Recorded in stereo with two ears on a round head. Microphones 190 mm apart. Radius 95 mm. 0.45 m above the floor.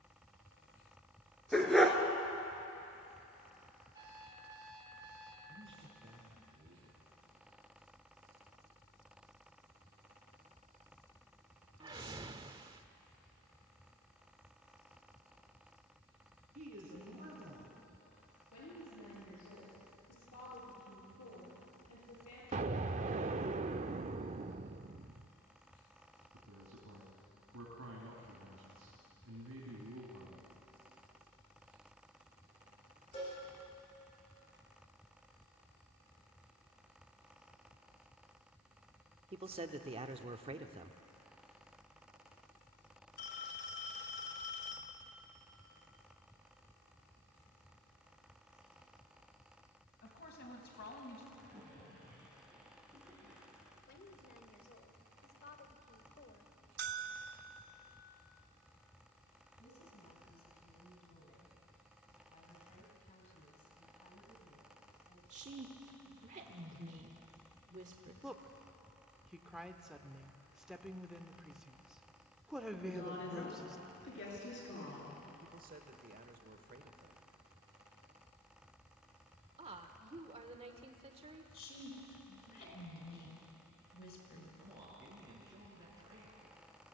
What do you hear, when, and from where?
1.5 s a dog barking: centre (ahead or behind), 1.5 m
4.0 s an alarm clock: 20° right (ahead or behind), 4 m
5.5 s a man speaking: 25° right (ahead or behind), 5.5 m
11.8 s a whoosh: 20° right (ahead or behind), 0.6 m
16.6 s a woman speaking: 35° right (ahead or behind), 5 m
18.5 s a woman speaking: 80° left, 9 m
22.5 s an explosion: 35° right (ahead or behind), 0.5 m
26.3 s a man speaking: 70° right (ahead or behind), 3 m
33.1 s a cowbell: 30° left (ahead or behind), 8.5 m
39.3 s a man speaking: 25° right (ahead or behind), 0.8 m
43.2 s a phone ringing: 50° left (ahead or behind), 1.5 m
50.0 s a woman speaking: 50° left (ahead or behind), 3.5 m
51.4 s a splash: 5° right (ahead or behind), 10 m
53.9 s a woman speaking: 50° left (ahead or behind), 1.9 m
56.8 s a bell: 60° right (ahead or behind), 1.6 m
59.6 s a woman speaking: 35° left (ahead or behind), 4 m
65.3 s a woman speaking: 35° right (ahead or behind), 1.3 m
68.2 s a woman speaking: 5° right (ahead or behind), 1.1 m
72.8 s a woman speaking: 60° left (ahead or behind), 7.5 m
75.4 s a man speaking: 45° right (ahead or behind), 1.4 m
79.6 s a woman speaking: 30° right (ahead or behind), 1.3 m
81.5 s a woman speaking: 45° left (ahead or behind), 5.5 m
84.6 s a man speaking: 20° right (ahead or behind), 6 m